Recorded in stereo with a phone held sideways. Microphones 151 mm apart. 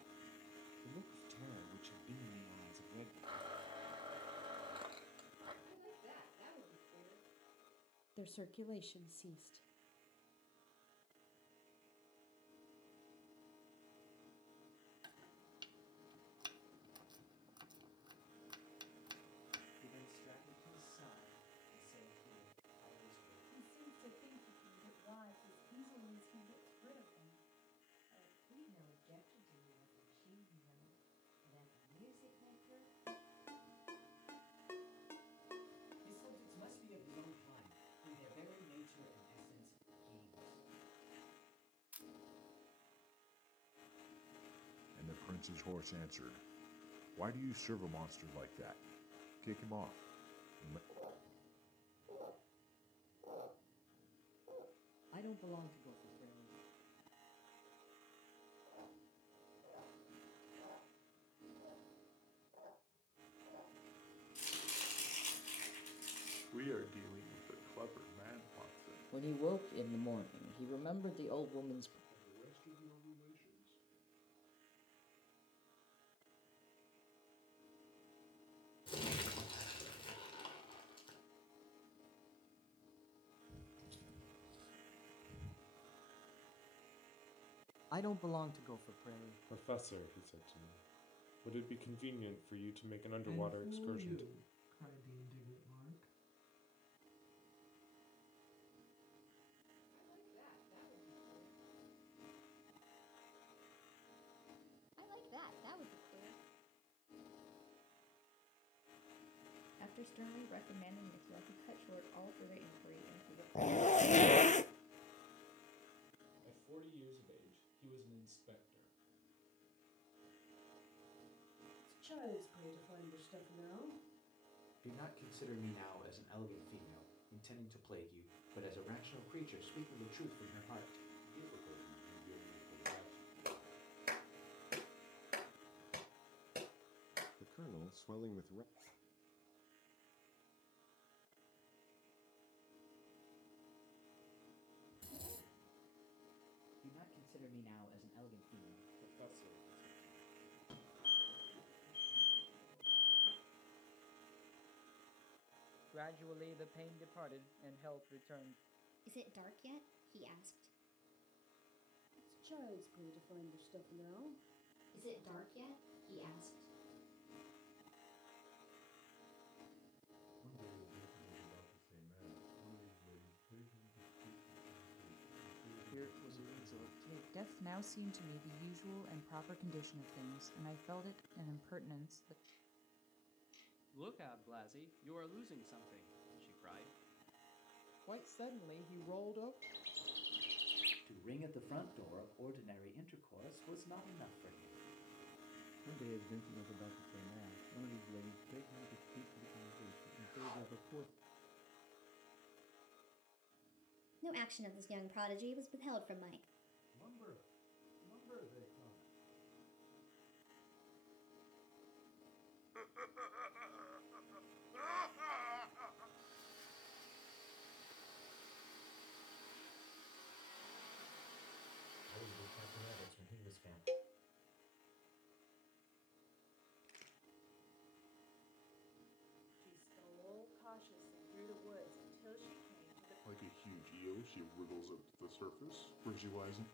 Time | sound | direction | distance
0.8 | a man speaking | 45° right (ahead or behind) | 0.9 m
3.2 | a blender | 30° right (ahead or behind) | 1.5 m
5.6 | a woman speaking | 55° right (ahead or behind) | 3.5 m
8.2 | a woman speaking | 40° left (ahead or behind) | 0.9 m
15.0 | chopping | 30° right (ahead or behind) | 0.5 m
19.8 | a man speaking | 30° left (ahead or behind) | 6.5 m
23.5 | a woman speaking | 15° left (ahead or behind) | 5 m
28.5 | a woman speaking | 35° right (ahead or behind) | 4.5 m
33.1 | a ringtone | 15° left (ahead or behind) | 1.6 m
36.0 | a man speaking | 45° left (ahead or behind) | 5.5 m
41.9 | a camera shutter | 10° right (ahead or behind) | 0.7 m
45.0 | a man speaking | 20° right (ahead or behind) | 0.5 m
50.9 | a squeak | 50° right (ahead or behind) | 1.7 m
55.1 | a man speaking | 60° left (ahead or behind) | 0.6 m
58.7 | a squeak | 75° right (ahead or behind) | 2.5 m
64.3 | chopping | 50° left (ahead or behind) | 4.5 m
66.5 | a man speaking | 10° right (ahead or behind) | 1.3 m
69.1 | a man speaking | 40° left (ahead or behind) | 0.9 m
72.1 | a man speaking | 50° left (ahead or behind) | 2.5 m
78.9 | crumpling | 35° left (ahead or behind) | 2.5 m
83.5 | footsteps | 55° right (ahead or behind) | 1.6 m
87.9 | a man speaking | 25° left (ahead or behind) | 0.6 m
89.5 | a man speaking | 45° left (ahead or behind) | 1.1 m
93.2 | a woman speaking | 5° left (ahead or behind) | 7.5 m
99.9 | a woman speaking | 45° left (ahead or behind) | 3.5 m
105.0 | a woman speaking | 30° right (ahead or behind) | 0.9 m
109.8 | a woman speaking | 55° left (ahead or behind) | 1.6 m
113.5 | a zipper | 55° left (ahead or behind) | 0.5 m
116.4 | a man speaking | 50° right (ahead or behind) | 3 m
121.8 | a woman speaking | centre (ahead or behind) | 5 m
124.8 | a man speaking | 30° left (ahead or behind) | 2.5 m
131.2 | a man speaking | 55° right (ahead or behind) | 2.5 m
132.8 | a clap | 85° right | 3 m
137.4 | a man speaking | 25° left (ahead or behind) | 0.6 m
138.7 | a zipper | 15° right (ahead or behind) | 5 m
144.9 | a zipper | 35° right (ahead or behind) | 1.0 m
146.8 | a man speaking | 40° left (ahead or behind) | 1.3 m
149.0 | a man speaking | 60° right (ahead or behind) | 1.7 m
150.7 | a fire alarm | 10° left (ahead or behind) | 2.5 m
155.9 | a man speaking | 10° right (ahead or behind) | 0.6 m
159.1 | a woman speaking | 55° right (ahead or behind) | 1.3 m
162.2 | a woman speaking | 25° right (ahead or behind) | 1.8 m
164.9 | a woman speaking | 30° left (ahead or behind) | 3.5 m
170.4 | a man speaking | 20° left (ahead or behind) | 3.5 m
175.9 | a man speaking | 30° left (ahead or behind) | 1.1 m
177.3 | a woman speaking | 20° right (ahead or behind) | 0.6 m
182.4 | ticking | 30° left (ahead or behind) | 3.5 m
183.9 | a woman speaking | 5° right (ahead or behind) | 1.3 m
188.1 | a woman speaking | 45° left (ahead or behind) | 0.8 m
189.6 | a bird | 15° right (ahead or behind) | 1.0 m
191.1 | a man speaking | 60° left (ahead or behind) | 2.0 m
195.8 | a man speaking | 10° left (ahead or behind) | 0.8 m
200.2 | a whoosh | 40° left (ahead or behind) | 5.5 m
204.2 | a woman speaking | 55° right (ahead or behind) | 1.4 m
206.9 | a man speaking | 5° left (ahead or behind) | 6 m
212.8 | laughter | 5° right (ahead or behind) | 0.5 m
216.2 | sawing | 35° left (ahead or behind) | 6 m
222.1 | a man speaking | 65° left (ahead or behind) | 3 m
223.9 | a cowbell | 45° right (ahead or behind) | 0.6 m
226.8 | a crack | 55° right (ahead or behind) | 2.5 m
229.6 | a woman speaking | 10° right (ahead or behind) | 2 m
233.2 | a man speaking | 40° left (ahead or behind) | 1.4 m